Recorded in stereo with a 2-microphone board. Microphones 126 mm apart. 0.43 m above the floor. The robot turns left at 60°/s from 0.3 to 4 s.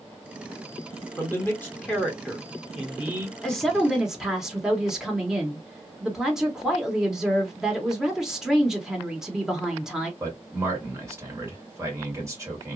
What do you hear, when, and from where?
1.2 s a man speaking: 20° left (ahead or behind), 1.0 m; by 3.3 s 15° right (ahead or behind), 1.0 m
3.4 s a woman speaking: 5° left (ahead or behind), 0.9 m; by 10.1 s 5° right (ahead or behind), 0.9 m
10.2 s a man speaking: 25° right (ahead or behind), 1.7 m